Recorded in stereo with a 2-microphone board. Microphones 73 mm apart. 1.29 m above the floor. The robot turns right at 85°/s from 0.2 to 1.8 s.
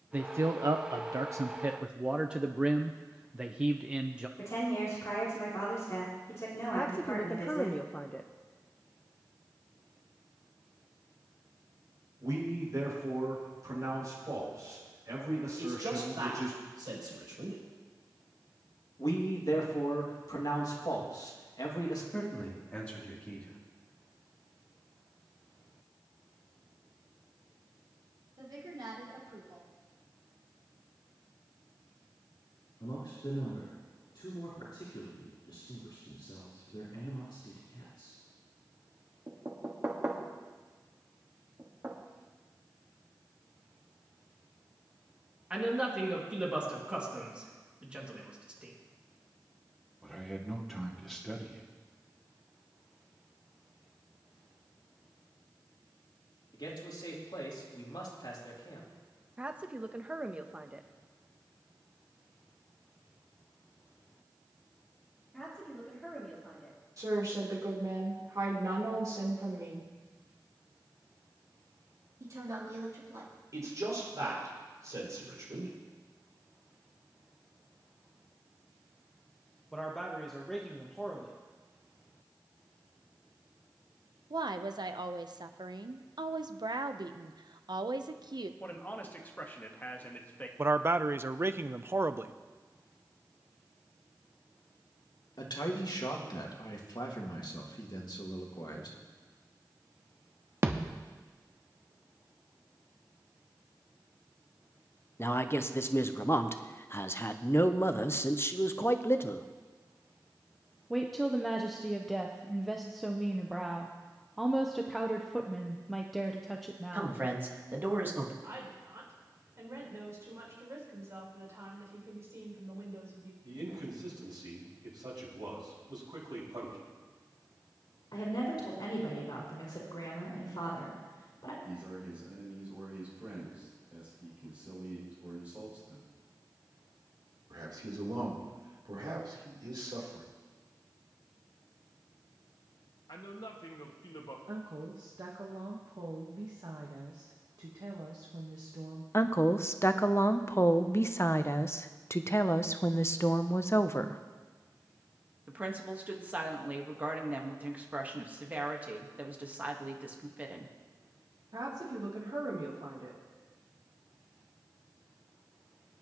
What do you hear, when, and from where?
0.1 s a man speaking: 150° right, 0.6 m; by 4.3 s 15° right, 0.6 m
4.4 s a woman speaking: 45° left (ahead or behind), 3 m
6.7 s a woman speaking: 20° left (ahead or behind), 0.5 m
12.2 s a man speaking: 50° right (ahead or behind), 6.5 m
15.6 s a man speaking: 65° right (ahead or behind), 5.5 m
19.0 s a man speaking: 60° left (ahead or behind), 2 m
22.1 s a man speaking: 15° left (ahead or behind), 3 m
28.4 s a woman speaking: 75° right (ahead or behind), 3 m
32.8 s a man speaking: 85° left, 4 m
39.3 s knocking: 35° right (ahead or behind), 1.7 m
45.5 s a man speaking: 15° right (ahead or behind), 2.5 m
50.0 s a man speaking: 5° right (ahead or behind), 1.2 m
56.5 s a man speaking: 75° left (ahead or behind), 3 m
59.4 s a woman speaking: 15° right (ahead or behind), 0.9 m
65.3 s a woman speaking: 5° left (ahead or behind), 3.5 m
67.0 s a woman speaking: 55° right (ahead or behind), 3.5 m
72.2 s a woman speaking: 50° right (ahead or behind), 3.5 m
73.5 s a man speaking: 50° right (ahead or behind), 5.5 m
79.7 s a man speaking: 5° left (ahead or behind), 1.1 m
84.3 s a woman speaking: 75° right (ahead or behind), 0.8 m
88.6 s a man speaking: 25° left (ahead or behind), 1.4 m
90.6 s a man speaking: 35° right (ahead or behind), 0.5 m
95.4 s a man speaking: 70° left (ahead or behind), 1.9 m
100.6 s a thud: 40° right (ahead or behind), 0.8 m
105.2 s a man speaking: 35° left (ahead or behind), 0.7 m
110.9 s a woman speaking: centre (ahead or behind), 0.8 m
116.9 s a man speaking: 30° right (ahead or behind), 1.6 m
118.4 s a woman speaking: 40° right (ahead or behind), 4 m
123.4 s a man speaking: 85° right, 5.5 m
128.1 s a woman speaking: 80° left, 5 m
131.6 s a man speaking: 15° right (ahead or behind), 6.5 m
137.5 s a man speaking: 80° right, 3.5 m
143.1 s a man speaking: 85° left, 1.9 m
144.5 s a woman speaking: 65° right (ahead or behind), 1.4 m
149.1 s a woman speaking: 35° left (ahead or behind), 0.6 m
155.5 s a woman speaking: 20° right (ahead or behind), 1.4 m
161.5 s a woman speaking: 75° right (ahead or behind), 3 m